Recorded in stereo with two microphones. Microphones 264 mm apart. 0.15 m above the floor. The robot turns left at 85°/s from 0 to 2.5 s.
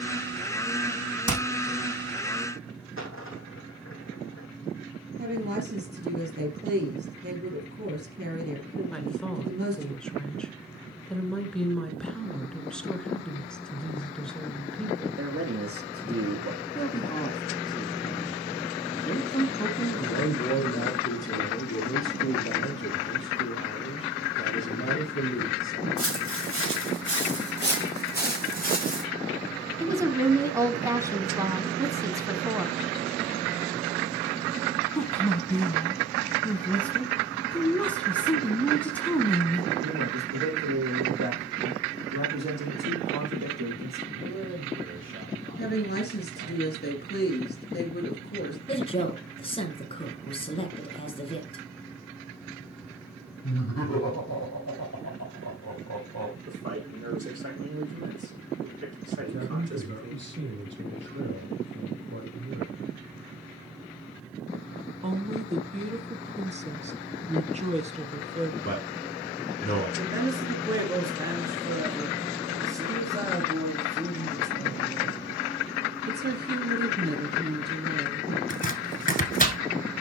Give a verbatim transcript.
Having license to do as they pleased, they would, of course, carry their I thought the most it was ranch, that it might be in my power to restore happiness to these deserving people. Their readiness to do what will be off. They come hoping one boy now to table with his school badge and his school hours. That is a matter for me to decide. It was a roomy, old-fashioned flag with seats for four. What can I do? You whispered. There must be something more to tell me. No, it was particularly that representing two contradicting incidents. Having license to do as they pleased, they would, of course... Little Joe, the son of the cook, was selected as the victim. The fight and nervous excitement movements. Excitement contest moves. Only the beautiful princess rejoiced over her. But, no. Tremendous juegos vanished forever. Seems our boy is it's her human admitted coming to live.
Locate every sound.
1.3 s hammering: 60° right (ahead or behind), 5 m; by 1.4 s 50° right (ahead or behind), 5 m
3.0 s a dropped coin: 50° left (ahead or behind), 3 m
5.2 s a woman speaking: 40° right (ahead or behind), 3.5 m
8.9 s a woman speaking: 5° left (ahead or behind), 1.5 m
15.2 s a man speaking: 55° right (ahead or behind), 3 m
16.8 s a man speaking: 15° left (ahead or behind), 1.4 m
19.9 s a man speaking: 45° left (ahead or behind), 3.5 m
26.0 s footsteps: 50° left (ahead or behind), 3.5 m; by 29.1 s 30° left (ahead or behind), 4 m
29.8 s a woman speaking: 10° right (ahead or behind), 1.0 m
35.0 s a woman speaking: 5° left (ahead or behind), 1.3 m
39.8 s a man speaking: 75° right (ahead or behind), 5 m
44.1 s a man speaking: 50° right (ahead or behind), 4.5 m
45.6 s a woman speaking: 35° left (ahead or behind), 2 m
48.7 s a woman speaking: 20° left (ahead or behind), 2 m
53.4 s laughter: 60° left (ahead or behind), 5.5 m
56.5 s a man speaking: 55° right (ahead or behind), 5 m
59.2 s a man speaking: 40° right (ahead or behind), 4 m
65.0 s a woman speaking: 25° right (ahead or behind), 1.1 m
68.6 s a man speaking: 30° left (ahead or behind), 6 m
70.0 s a man speaking: 10° right (ahead or behind), 2.5 m
76.1 s a woman speaking: 35° right (ahead or behind), 1.4 m
78.5 s chopping: 30° left (ahead or behind), 1.1 m